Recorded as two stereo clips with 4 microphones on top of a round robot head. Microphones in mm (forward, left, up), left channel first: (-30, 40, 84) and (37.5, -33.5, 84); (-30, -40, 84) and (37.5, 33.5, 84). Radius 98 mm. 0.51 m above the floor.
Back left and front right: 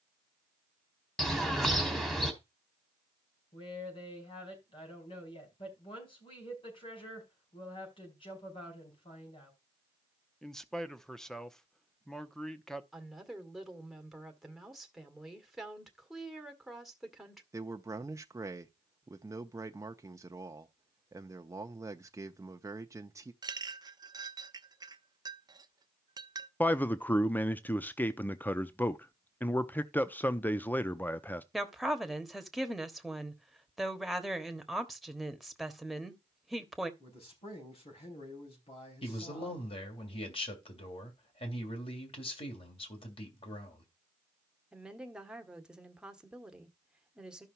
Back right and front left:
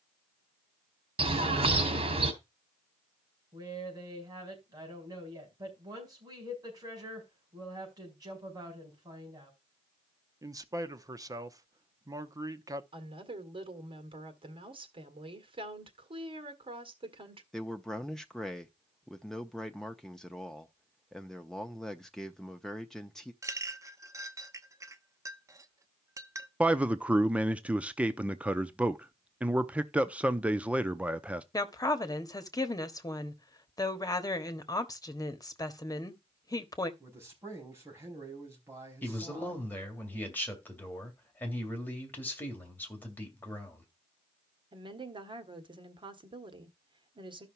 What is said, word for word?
Where they have it, I don't know yet. But once we hit the treasure, we'll have to jump about and find out. In spite of herself, Marguerite got... Another little member of the mouse family found clear across the country. They were brownish-gray, with no bright markings at all, and their long legs gave them a very genteel... Five of the crew managed to escape in the cutter's boat, and were picked up some days later by a passenger. Now Providence has given us one, though rather an obstinate specimen. He point where the spring Sir Henry was by his He was side. Alone there when he had shut the door, and he relieved his feelings with a deep groan. And mending the high roads is an impossibility, and there's a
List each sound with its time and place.
1.2 s a bird: 45° left, 2.5 m
3.5 s a woman speaking: 100° left, 4.5 m
10.4 s a man speaking: 50° left, 1.0 m
12.9 s a woman speaking: 40° left, 1.8 m
17.5 s a man speaking: 50° right, 0.8 m
23.4 s a clink: 5° right, 1.0 m
26.6 s a man speaking: 100° left, 0.7 m
31.5 s a woman speaking: 135° right, 1.5 m
37.0 s a man speaking: 110° left, 5 m
39.0 s a man speaking: 155° left, 2.5 m
44.7 s a woman speaking: 35° left, 1.6 m